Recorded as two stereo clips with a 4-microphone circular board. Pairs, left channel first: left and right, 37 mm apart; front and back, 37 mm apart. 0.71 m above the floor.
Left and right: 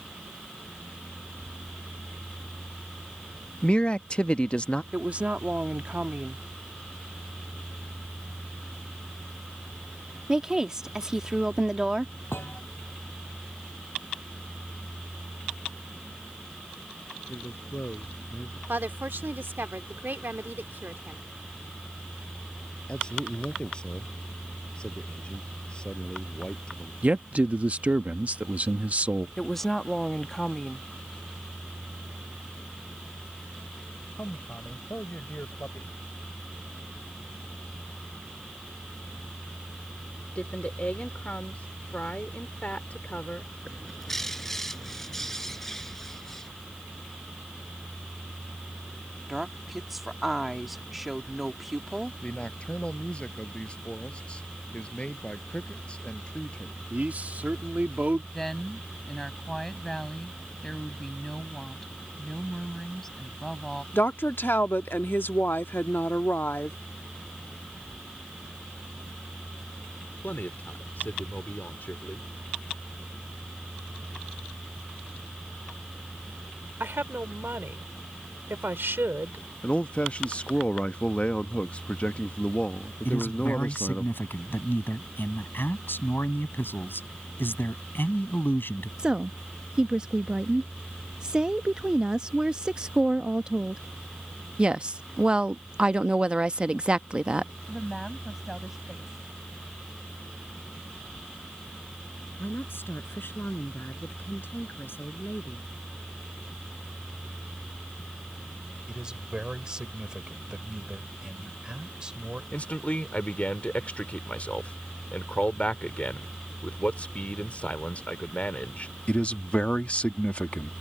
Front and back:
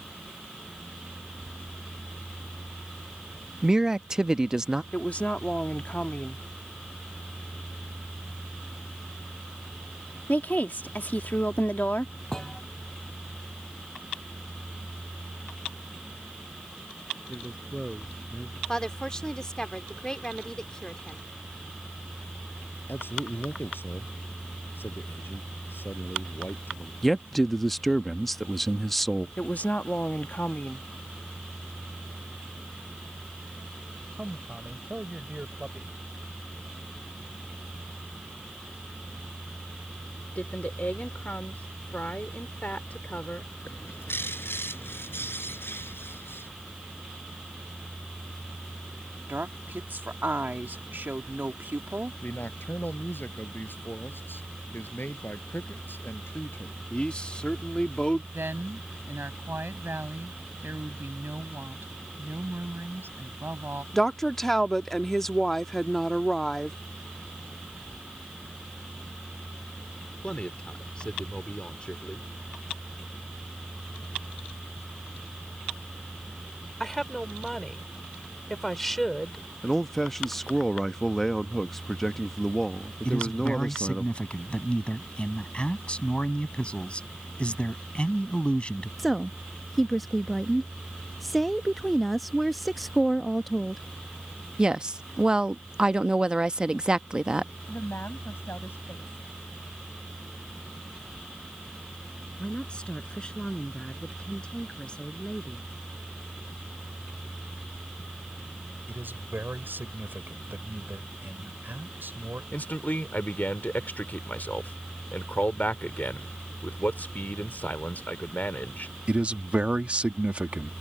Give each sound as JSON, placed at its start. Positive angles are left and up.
{"t": 3.6, "sound": "a man speaking", "azimuth_deg": 120}
{"t": 4.9, "sound": "a woman speaking", "azimuth_deg": -45}
{"t": 10.3, "sound": "a woman speaking", "azimuth_deg": -20}
{"t": 12.3, "sound": "a thud", "azimuth_deg": 80}
{"t": 17.3, "sound": "a man speaking", "azimuth_deg": 95}
{"t": 18.7, "sound": "a woman speaking", "azimuth_deg": -70}
{"t": 22.9, "sound": "a man speaking", "azimuth_deg": 25}
{"t": 27.0, "sound": "a man speaking", "azimuth_deg": -80}
{"t": 29.4, "sound": "a woman speaking", "azimuth_deg": 10}
{"t": 34.2, "sound": "a man speaking", "azimuth_deg": 115}
{"t": 40.4, "sound": "a woman speaking", "azimuth_deg": 40}
{"t": 43.6, "sound": "a bird", "azimuth_deg": 10}
{"t": 49.3, "sound": "a woman speaking", "azimuth_deg": -175}
{"t": 52.2, "sound": "a man speaking", "azimuth_deg": 30}
{"t": 56.9, "sound": "a man speaking", "azimuth_deg": -55}
{"t": 58.3, "sound": "a woman speaking", "azimuth_deg": 170}
{"t": 63.9, "sound": "a woman speaking", "azimuth_deg": 80}
{"t": 70.2, "sound": "a man speaking", "azimuth_deg": 60}
{"t": 76.8, "sound": "a woman speaking", "azimuth_deg": -85}
{"t": 79.6, "sound": "a man speaking", "azimuth_deg": 80}
{"t": 83.0, "sound": "a man speaking", "azimuth_deg": 65}
{"t": 89.0, "sound": "a woman speaking", "azimuth_deg": -90}
{"t": 94.6, "sound": "a woman speaking", "azimuth_deg": -130}
{"t": 97.7, "sound": "a woman speaking", "azimuth_deg": -5}
{"t": 102.4, "sound": "a woman speaking", "azimuth_deg": 65}
{"t": 108.9, "sound": "a man speaking", "azimuth_deg": -160}
{"t": 112.5, "sound": "a man speaking", "azimuth_deg": 40}
{"t": 119.1, "sound": "a man speaking", "azimuth_deg": 135}